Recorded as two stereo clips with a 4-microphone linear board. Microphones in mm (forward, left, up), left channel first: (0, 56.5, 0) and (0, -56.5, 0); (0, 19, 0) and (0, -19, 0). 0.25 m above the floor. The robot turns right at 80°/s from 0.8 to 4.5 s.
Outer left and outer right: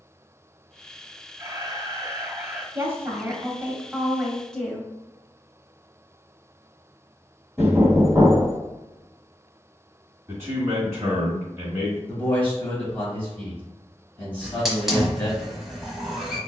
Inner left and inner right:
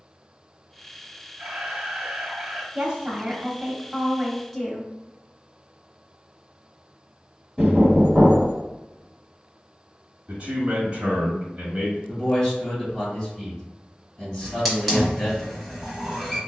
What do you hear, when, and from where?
1.4 s a camera shutter: 115° right, 0.8 m; by 2.6 s 15° right, 0.8 m
2.8 s a woman speaking: 20° right (ahead or behind), 1.0 m; by 4.9 s 5° left (ahead or behind), 1.0 m
7.6 s knocking: 25° right (ahead or behind), 1.2 m
10.3 s a man speaking: 25° right (ahead or behind), 1.2 m
12.1 s a man speaking: 15° left (ahead or behind), 1.8 m
14.4 s a hiss: centre (ahead or behind), 1.0 m